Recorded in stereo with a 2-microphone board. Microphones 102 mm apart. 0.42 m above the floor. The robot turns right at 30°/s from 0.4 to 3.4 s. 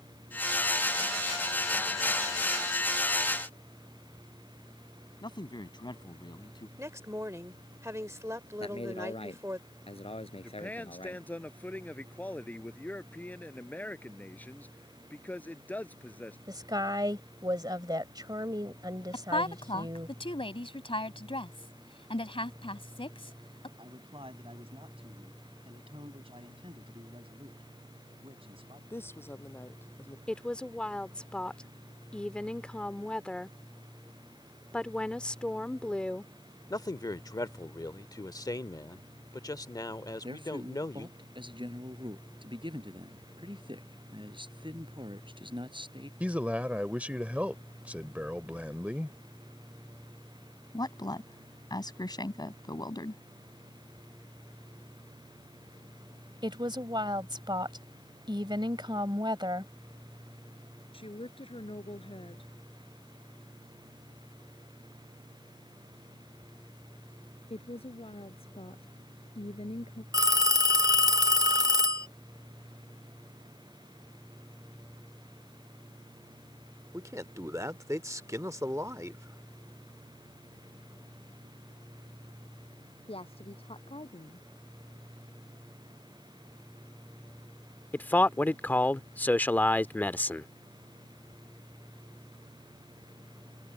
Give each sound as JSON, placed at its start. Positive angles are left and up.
{"t": 5.2, "sound": "a man speaking", "side_deg": 50}
{"t": 6.8, "sound": "a woman speaking", "side_deg": -30}
{"t": 8.6, "sound": "a man speaking", "side_deg": 75}
{"t": 10.4, "sound": "a man speaking", "side_deg": 15}
{"t": 16.5, "sound": "a woman speaking", "side_deg": -45}
{"t": 19.1, "sound": "a woman speaking", "side_deg": 65}
{"t": 23.8, "sound": "a man speaking", "side_deg": -70}
{"t": 28.9, "sound": "a woman speaking", "side_deg": 25}
{"t": 30.3, "sound": "a woman speaking", "side_deg": 10}
{"t": 36.7, "sound": "a man speaking", "side_deg": 40}
{"t": 40.2, "sound": "a man speaking", "side_deg": -55}
{"t": 46.2, "sound": "a man speaking", "side_deg": -15}
{"t": 50.7, "sound": "a woman speaking", "side_deg": 45}
{"t": 56.4, "sound": "a woman speaking", "side_deg": -50}
{"t": 60.9, "sound": "a woman speaking", "side_deg": 65}
{"t": 67.5, "sound": "a woman speaking", "side_deg": 75}
{"t": 70.1, "sound": "a phone ringing", "side_deg": -40}
{"t": 76.9, "sound": "a man speaking", "side_deg": -30}
{"t": 83.1, "sound": "a woman speaking", "side_deg": 70}
{"t": 87.9, "sound": "a man speaking", "side_deg": 20}